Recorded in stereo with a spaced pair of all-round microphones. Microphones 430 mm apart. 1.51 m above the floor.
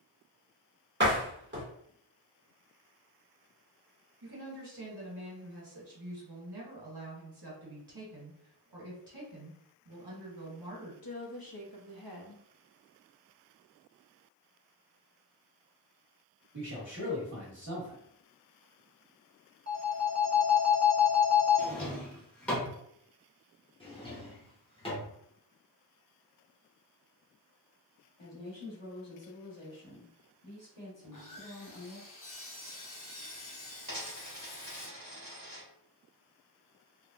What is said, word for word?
You can understand that a man who has such views will never allow himself to be taken, or if taken, will undergo martyrdom. Still the shake of the head. We shall surely find something. As nations rose in civilization, these fancies put on a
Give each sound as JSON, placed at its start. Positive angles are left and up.
{"t": 1.0, "sound": "a door slam", "side_deg": -25, "distance_m": 1.1}
{"t": 4.2, "sound": "a woman speaking", "side_deg": -65, "distance_m": 1.3}
{"t": 11.0, "sound": "a woman speaking", "side_deg": 55, "distance_m": 0.8}
{"t": 16.5, "sound": "a man speaking", "side_deg": -50, "distance_m": 1.3}
{"t": 19.7, "sound": "a phone ringing", "side_deg": -40, "distance_m": 0.5}
{"t": 21.6, "sound": "a drawer", "side_deg": 5, "distance_m": 0.8}
{"t": 23.8, "sound": "a drawer", "side_deg": 15, "distance_m": 0.8}
{"t": 28.2, "sound": "a woman speaking", "side_deg": 85, "distance_m": 1.4}
{"t": 31.0, "sound": "sawing", "side_deg": 50, "distance_m": 0.6}
{"t": 33.9, "sound": "a dropped coin", "side_deg": -50, "distance_m": 1.3}